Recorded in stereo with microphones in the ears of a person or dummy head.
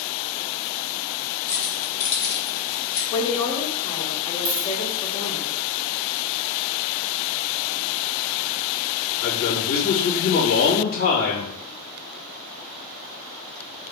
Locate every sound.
1.5 s keys jangling: 75° left (ahead or behind), 1.6 m
3.1 s a woman speaking: 20° left (ahead or behind), 0.9 m
4.5 s a dropped coin: 30° right (ahead or behind), 0.7 m
9.2 s a man speaking: 60° left (ahead or behind), 2 m